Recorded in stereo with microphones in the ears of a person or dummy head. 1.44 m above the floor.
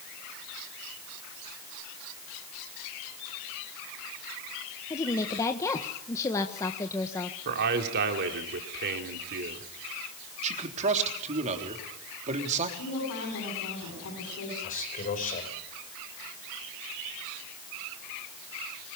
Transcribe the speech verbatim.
I didn't make a bad guess. And she laughed softly to herself. Her eyes dilated with pain and fear. She could trust to another, but inside... Asquerosa.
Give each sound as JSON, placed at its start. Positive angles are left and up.
{"t": 4.9, "sound": "a woman speaking", "side_deg": 15, "distance_m": 1.4}
{"t": 7.5, "sound": "a man speaking", "side_deg": -60, "distance_m": 3.0}
{"t": 10.4, "sound": "a man speaking", "side_deg": -40, "distance_m": 3.5}
{"t": 12.8, "sound": "a woman speaking", "side_deg": 75, "distance_m": 10.0}
{"t": 14.6, "sound": "a man speaking", "side_deg": 45, "distance_m": 5.5}